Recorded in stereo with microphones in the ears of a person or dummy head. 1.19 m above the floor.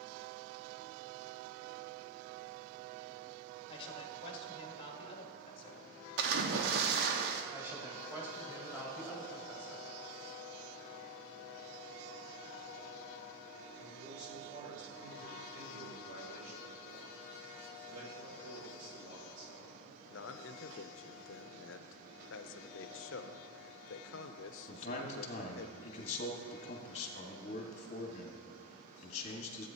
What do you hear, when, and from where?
3.7 s a man speaking: 30° left (ahead or behind), 1.5 m
6.2 s a splash: 60° right (ahead or behind), 1.0 m
7.5 s a man speaking: 10° right (ahead or behind), 1.7 m
13.8 s a man speaking: 50° right (ahead or behind), 3.5 m
20.1 s a man speaking: 65° left (ahead or behind), 0.6 m
24.7 s a man speaking: 40° left (ahead or behind), 1.6 m